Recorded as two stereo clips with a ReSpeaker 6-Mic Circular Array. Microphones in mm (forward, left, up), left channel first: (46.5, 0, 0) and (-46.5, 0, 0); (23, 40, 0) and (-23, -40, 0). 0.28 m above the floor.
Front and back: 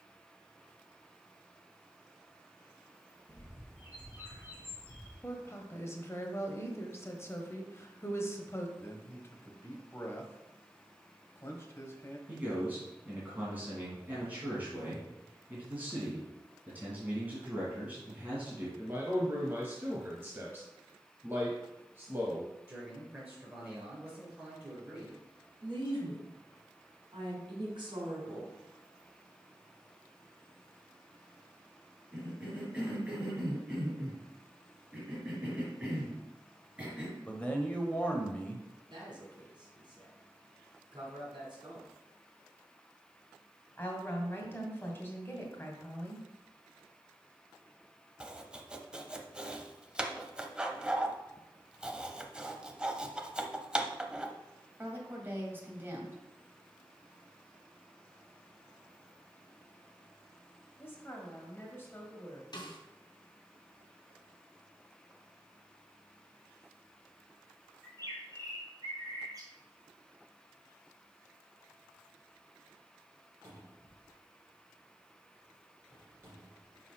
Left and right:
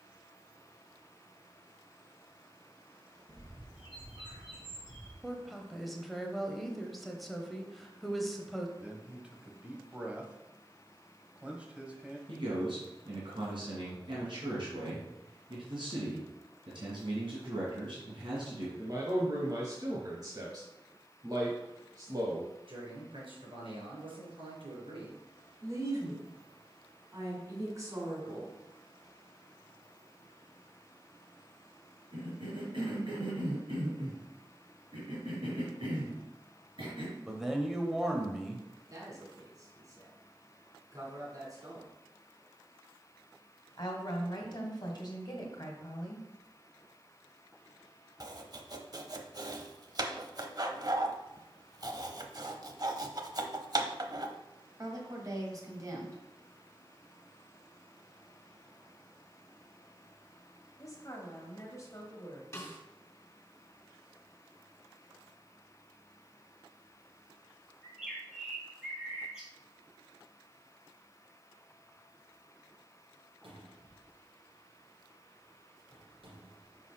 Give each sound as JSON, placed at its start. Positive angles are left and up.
{"t": 3.3, "sound": "a bird", "azimuth_deg": -115, "distance_m": 2.5}
{"t": 5.2, "sound": "a woman speaking", "azimuth_deg": -30, "distance_m": 1.0}
{"t": 8.8, "sound": "a man speaking", "azimuth_deg": -50, "distance_m": 1.2}
{"t": 12.3, "sound": "a man speaking", "azimuth_deg": -110, "distance_m": 2.5}
{"t": 18.8, "sound": "a man speaking", "azimuth_deg": -130, "distance_m": 1.3}
{"t": 22.7, "sound": "a man speaking", "azimuth_deg": -110, "distance_m": 4.0}
{"t": 25.6, "sound": "a woman speaking", "azimuth_deg": -165, "distance_m": 3.0}
{"t": 32.1, "sound": "a cough", "azimuth_deg": -105, "distance_m": 4.0}
{"t": 37.3, "sound": "a man speaking", "azimuth_deg": -40, "distance_m": 1.0}
{"t": 38.9, "sound": "a man speaking", "azimuth_deg": -165, "distance_m": 2.5}
{"t": 43.8, "sound": "a woman speaking", "azimuth_deg": 60, "distance_m": 1.7}
{"t": 48.2, "sound": "chopping", "azimuth_deg": -105, "distance_m": 0.7}
{"t": 54.8, "sound": "a woman speaking", "azimuth_deg": -130, "distance_m": 1.5}
{"t": 60.8, "sound": "a woman speaking", "azimuth_deg": 50, "distance_m": 1.6}
{"t": 62.5, "sound": "a snare drum", "azimuth_deg": 5, "distance_m": 2.5}
{"t": 67.8, "sound": "a bird", "azimuth_deg": 160, "distance_m": 1.9}
{"t": 73.4, "sound": "a cupboard door", "azimuth_deg": -125, "distance_m": 2.5}